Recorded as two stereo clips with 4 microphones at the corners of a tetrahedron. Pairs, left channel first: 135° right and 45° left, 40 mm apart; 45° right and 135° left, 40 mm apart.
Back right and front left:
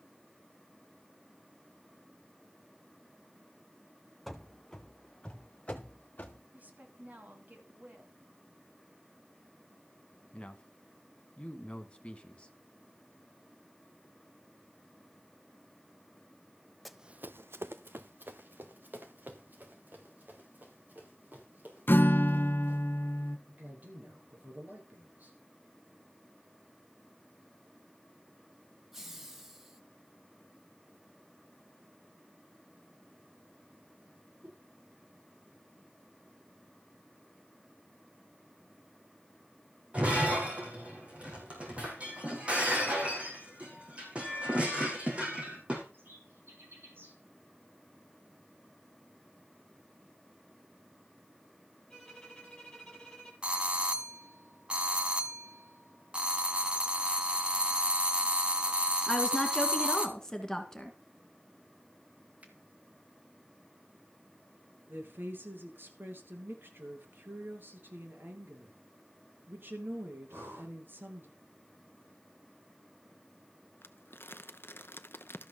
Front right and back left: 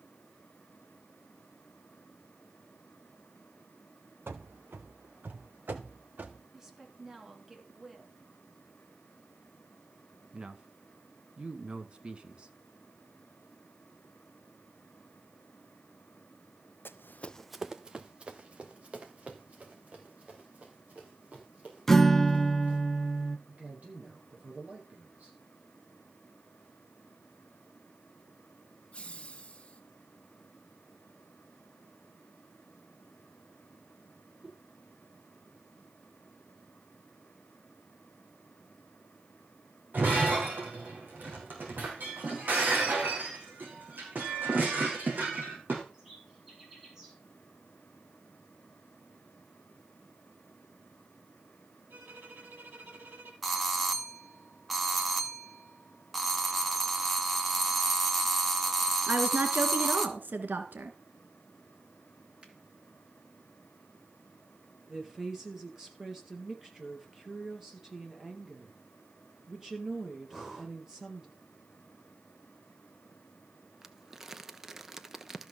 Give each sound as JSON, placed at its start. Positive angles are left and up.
{"t": 4.3, "sound": "running footsteps", "azimuth_deg": 135, "distance_m": 1.0}
{"t": 6.5, "sound": "a woman speaking", "azimuth_deg": 65, "distance_m": 2.0}
{"t": 10.3, "sound": "a man speaking", "azimuth_deg": 180, "distance_m": 1.3}
{"t": 16.9, "sound": "running footsteps", "azimuth_deg": -45, "distance_m": 0.6}
{"t": 21.9, "sound": "a guitar", "azimuth_deg": -125, "distance_m": 0.6}
{"t": 23.5, "sound": "a man speaking", "azimuth_deg": 90, "distance_m": 6.5}
{"t": 28.9, "sound": "laughter", "azimuth_deg": -30, "distance_m": 1.6}
{"t": 34.4, "sound": "a whoosh", "azimuth_deg": 85, "distance_m": 6.5}
{"t": 39.9, "sound": "breaking glass", "azimuth_deg": 100, "distance_m": 4.5}
{"t": 45.9, "sound": "a bird", "azimuth_deg": 60, "distance_m": 3.0}
{"t": 51.9, "sound": "a violin", "azimuth_deg": 145, "distance_m": 4.0}
{"t": 53.4, "sound": "a doorbell", "azimuth_deg": 40, "distance_m": 1.6}
{"t": 59.1, "sound": "a woman speaking", "azimuth_deg": 150, "distance_m": 1.9}
{"t": 62.4, "sound": "a finger snap", "azimuth_deg": 80, "distance_m": 2.0}
{"t": 64.9, "sound": "a woman speaking", "azimuth_deg": 60, "distance_m": 3.0}
{"t": 70.3, "sound": "breathing", "azimuth_deg": 55, "distance_m": 7.0}
{"t": 73.8, "sound": "crumpling", "azimuth_deg": -145, "distance_m": 0.7}